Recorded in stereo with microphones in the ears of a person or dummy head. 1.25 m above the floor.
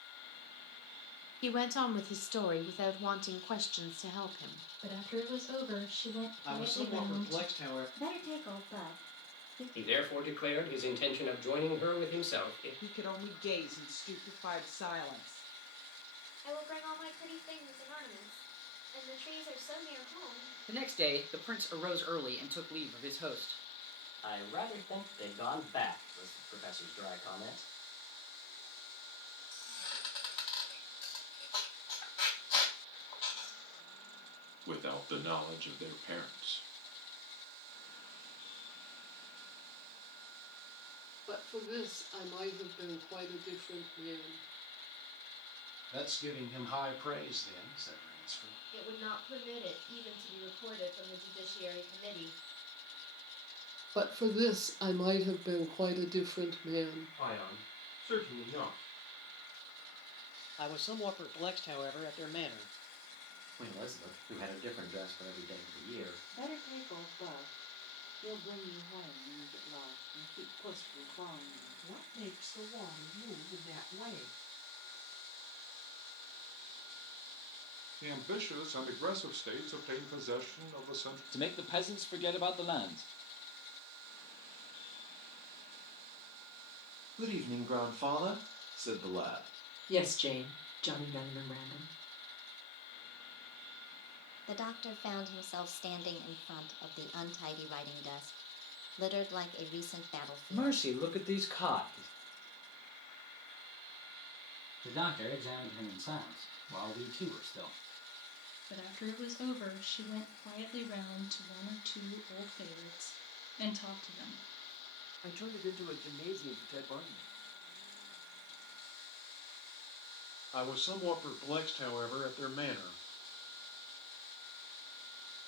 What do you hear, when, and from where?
1.4 s a woman speaking: 70° left (ahead or behind), 0.7 m
4.8 s a woman speaking: 15° right (ahead or behind), 2.5 m
6.4 s a man speaking: 40° left (ahead or behind), 1.3 m
8.0 s a woman speaking: 10° left (ahead or behind), 1.0 m
9.8 s a man speaking: 60° left (ahead or behind), 1.3 m
12.8 s a woman speaking: 60° left (ahead or behind), 0.7 m
16.4 s a woman speaking: 10° left (ahead or behind), 2 m
20.7 s a man speaking: 10° right (ahead or behind), 0.5 m
24.2 s a man speaking: 25° left (ahead or behind), 1.5 m
29.5 s a squeak: 30° left (ahead or behind), 1.7 m
34.7 s a man speaking: 60° right (ahead or behind), 1.1 m
41.3 s a woman speaking: 5° right (ahead or behind), 1.2 m
45.9 s a man speaking: 5° right (ahead or behind), 2.5 m
48.7 s a woman speaking: 45° left (ahead or behind), 2.5 m
54.0 s a woman speaking: 20° right (ahead or behind), 0.6 m
57.2 s a man speaking: 50° left (ahead or behind), 2.0 m
60.6 s a man speaking: 30° left (ahead or behind), 0.5 m
63.6 s a man speaking: 20° right (ahead or behind), 1.0 m
66.3 s a woman speaking: 35° left (ahead or behind), 2 m
71.8 s a woman speaking: 45° left (ahead or behind), 2.5 m
78.0 s a man speaking: 55° right (ahead or behind), 0.8 m
81.3 s a man speaking: 20° left (ahead or behind), 0.5 m
87.2 s a man speaking: 30° right (ahead or behind), 1.0 m
89.9 s a woman speaking: 25° left (ahead or behind), 1.2 m
94.5 s a woman speaking: 80° left, 0.6 m
100.5 s a man speaking: 15° left (ahead or behind), 0.8 m
104.8 s a man speaking: 15° right (ahead or behind), 2.5 m
108.7 s a woman speaking: 45° left (ahead or behind), 0.8 m
115.2 s a man speaking: 55° left (ahead or behind), 0.8 m
120.5 s a man speaking: 25° left (ahead or behind), 0.9 m